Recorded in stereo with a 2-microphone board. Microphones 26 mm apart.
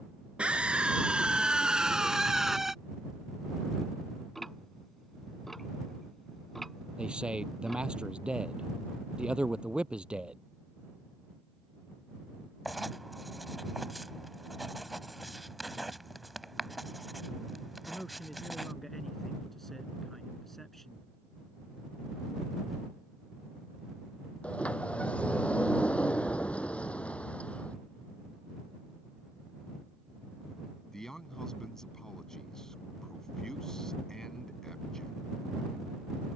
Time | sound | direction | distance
0.4 | a scream | 50° right (ahead or behind) | ?
4.3 | ticking | 10° left (ahead or behind) | ?
7.0 | a man speaking | 45° right (ahead or behind) | ?
12.7 | writing | centre (ahead or behind) | ?
17.9 | a man speaking | 5° left (ahead or behind) | ?
24.4 | a sliding door | 55° left (ahead or behind) | ?
30.9 | a man speaking | 20° left (ahead or behind) | ?